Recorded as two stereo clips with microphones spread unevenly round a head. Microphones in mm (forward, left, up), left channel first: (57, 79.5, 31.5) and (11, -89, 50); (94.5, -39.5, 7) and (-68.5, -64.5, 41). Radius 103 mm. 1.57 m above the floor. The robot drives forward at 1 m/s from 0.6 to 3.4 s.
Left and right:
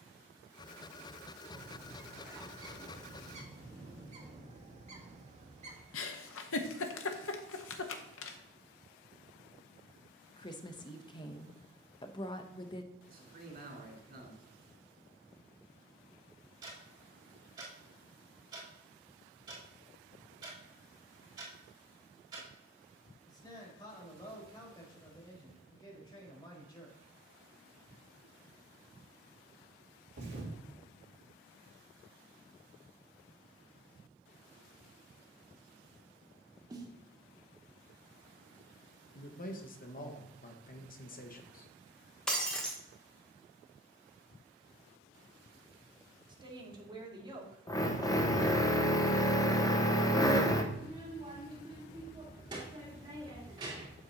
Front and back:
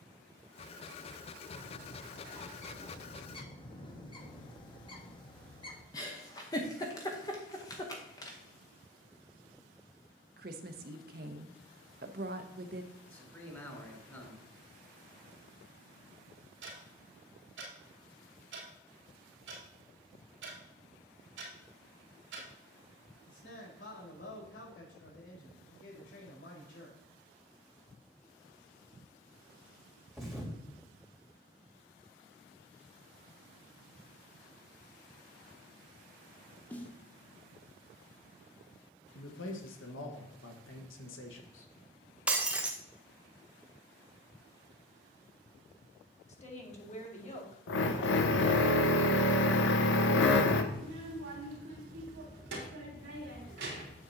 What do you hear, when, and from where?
1.5 s a bird: 25° right, 3 m; by 5.8 s 55° right, 1.7 m
5.9 s a giggle: 85° left, 0.9 m
10.4 s a woman speaking: 140° left, 0.7 m
13.1 s a man speaking: 70° right, 5 m
16.6 s ticking: 175° right, 3.5 m
23.2 s a man speaking: 10° left, 4.5 m
30.1 s a thud: 90° right, 2.5 m
36.7 s a snare drum: 90° right, 0.8 m
39.1 s a man speaking: 35° left, 1.3 m
42.3 s breaking glass: 175° left, 0.7 m
46.3 s a woman speaking: 40° right, 2.5 m
47.7 s a drill: 5° left, 1.0 m
50.7 s a child speaking: 175° right, 3 m